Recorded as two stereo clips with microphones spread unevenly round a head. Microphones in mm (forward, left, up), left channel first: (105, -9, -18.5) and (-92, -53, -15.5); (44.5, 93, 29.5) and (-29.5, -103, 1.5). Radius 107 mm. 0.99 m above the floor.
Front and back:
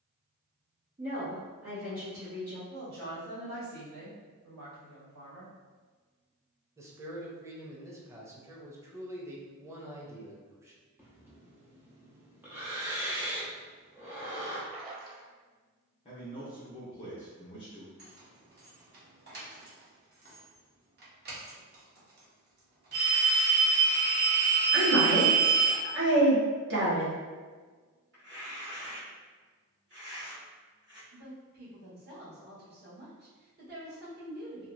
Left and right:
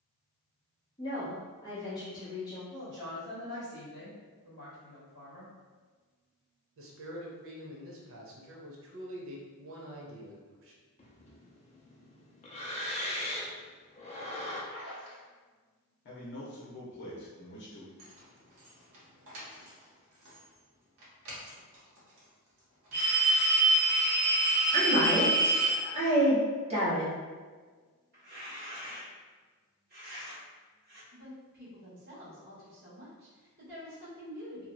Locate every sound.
1.0 s a woman speaking: 145° left, 1.1 m
2.7 s a woman speaking: 150° right, 1.6 m
6.8 s a man speaking: 90° right, 0.7 m
11.0 s breathing: 115° left, 0.5 m
14.7 s a splash: 125° right, 1.5 m
16.1 s a man speaking: 65° left, 0.8 m
18.0 s keys jangling: 125° right, 1.0 m
22.9 s a phone ringing: 165° left, 1.1 m
24.7 s a woman speaking: 155° right, 1.0 m
28.1 s tearing paper: 145° right, 1.6 m
31.1 s a woman speaking: 135° right, 1.4 m